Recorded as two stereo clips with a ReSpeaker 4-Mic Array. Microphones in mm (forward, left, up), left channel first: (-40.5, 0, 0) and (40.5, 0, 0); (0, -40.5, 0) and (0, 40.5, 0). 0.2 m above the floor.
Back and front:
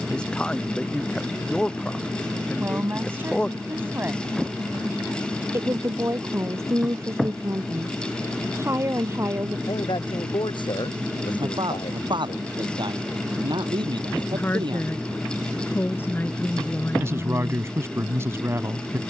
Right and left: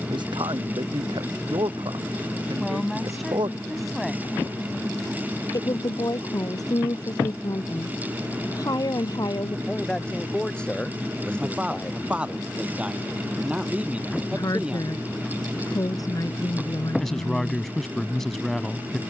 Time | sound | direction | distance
0.1 | a man speaking | 100° left | ?
2.6 | a woman speaking | 5° right | ?
5.5 | a woman speaking | 55° right | ?
9.7 | a man speaking | 170° right | ?
11.4 | a man speaking | 15° left | ?
14.3 | a woman speaking | 120° right | ?
17.0 | a man speaking | 10° right | ?